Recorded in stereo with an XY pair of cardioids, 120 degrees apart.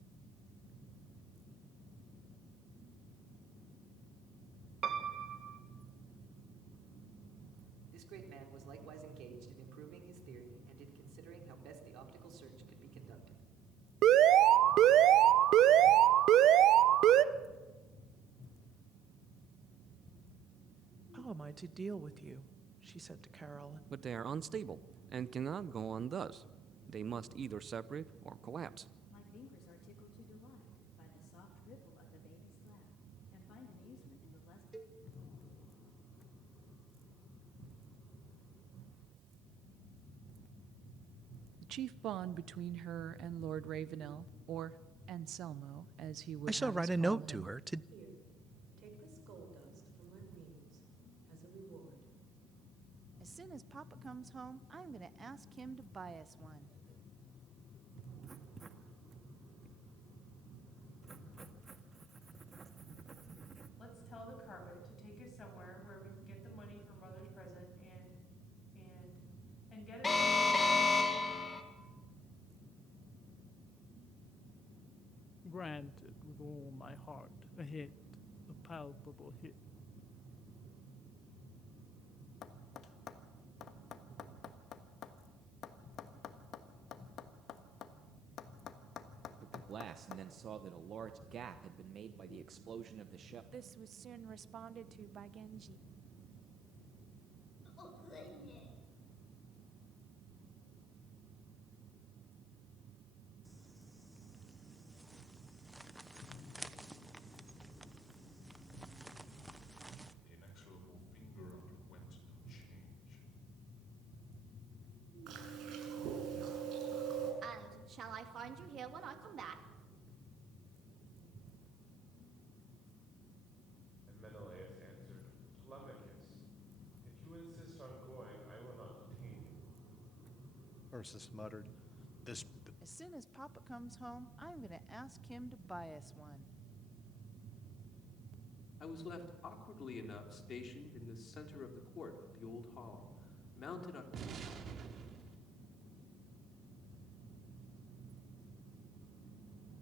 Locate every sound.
4.8 s a piano: 45° right, 1.7 m
7.9 s a man speaking: 70° right, 4 m
14.0 s an alarm: 60° right, 0.8 m
21.1 s a woman speaking: 15° right, 1.1 m
23.9 s a man speaking: 35° right, 0.7 m
29.1 s a woman speaking: 60° left, 3 m
34.7 s a cowbell: 5° right, 2.5 m
41.6 s a woman speaking: 60° right, 0.9 m
46.5 s a man speaking: 5° right, 0.5 m
47.9 s a woman speaking: 60° right, 6.5 m
53.2 s a woman speaking: 20° right, 0.7 m
58.2 s writing: 20° right, 1.7 m
63.8 s a woman speaking: 40° left, 8 m
70.0 s an alarm: 25° left, 2.5 m
75.4 s a woman speaking: 35° left, 0.5 m
82.4 s tapping: 65° left, 1.4 m
89.4 s a man speaking: 40° right, 1.0 m
93.5 s a woman speaking: 40° right, 1.0 m
97.7 s a woman speaking: 30° left, 6.5 m
103.5 s crumpling: straight ahead, 1.0 m
110.2 s a man speaking: 55° left, 6 m
115.3 s chewing: 70° right, 7.5 m
117.4 s a woman speaking: 45° right, 2.5 m
124.1 s a man speaking: 15° right, 5 m
130.9 s a man speaking: 20° left, 0.9 m
132.8 s a woman speaking: 5° left, 0.8 m
138.8 s a man speaking: 45° left, 3 m
144.1 s an explosion: 45° right, 2.5 m